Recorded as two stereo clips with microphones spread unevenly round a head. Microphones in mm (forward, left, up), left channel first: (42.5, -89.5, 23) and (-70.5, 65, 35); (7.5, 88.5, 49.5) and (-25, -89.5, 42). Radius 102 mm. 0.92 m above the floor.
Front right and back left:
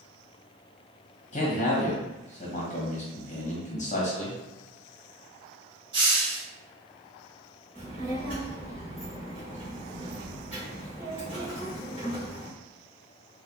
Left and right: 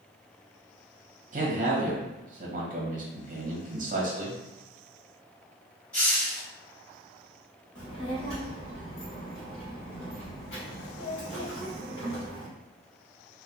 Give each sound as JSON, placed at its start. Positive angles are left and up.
{"t": 1.3, "sound": "a man speaking", "azimuth_deg": -85, "distance_m": 1.2}
{"t": 5.9, "sound": "a hiss", "azimuth_deg": 155, "distance_m": 0.8}
{"t": 7.8, "sound": "a child speaking", "azimuth_deg": 40, "distance_m": 2.0}